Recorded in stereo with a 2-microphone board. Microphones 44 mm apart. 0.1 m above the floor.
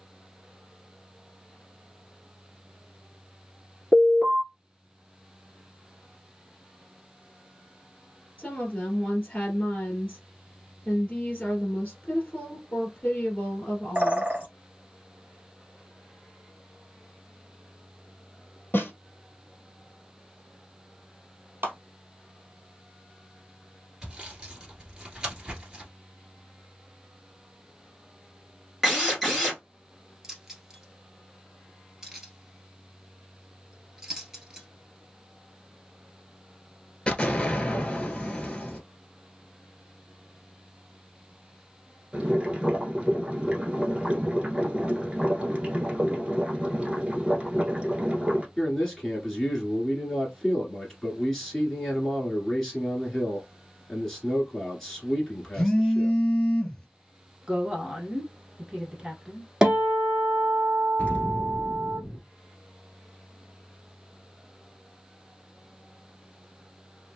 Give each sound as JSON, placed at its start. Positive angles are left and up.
{"t": 3.9, "sound": "an alarm", "side_deg": -30, "distance_m": 2.0}
{"t": 8.4, "sound": "a woman speaking", "side_deg": 25, "distance_m": 1.6}
{"t": 13.9, "sound": "a bird", "side_deg": -30, "distance_m": 1.7}
{"t": 18.7, "sound": "a snare drum", "side_deg": 50, "distance_m": 1.2}
{"t": 21.6, "sound": "a clap", "side_deg": -50, "distance_m": 1.6}
{"t": 24.0, "sound": "sawing", "side_deg": -20, "distance_m": 1.4}
{"t": 28.8, "sound": "a drill", "side_deg": 0, "distance_m": 1.3}
{"t": 30.2, "sound": "keys jangling", "side_deg": -10, "distance_m": 1.5}
{"t": 37.1, "sound": "an explosion", "side_deg": 20, "distance_m": 1.0}
{"t": 42.1, "sound": "boiling", "side_deg": -25, "distance_m": 1.2}
{"t": 48.6, "sound": "a man speaking", "side_deg": 10, "distance_m": 1.7}
{"t": 55.5, "sound": "a phone buzzing", "side_deg": 15, "distance_m": 1.0}
{"t": 57.5, "sound": "a woman speaking", "side_deg": -20, "distance_m": 1.2}
{"t": 59.6, "sound": "a guitar", "side_deg": -20, "distance_m": 1.7}
{"t": 61.0, "sound": "an explosion", "side_deg": 30, "distance_m": 1.3}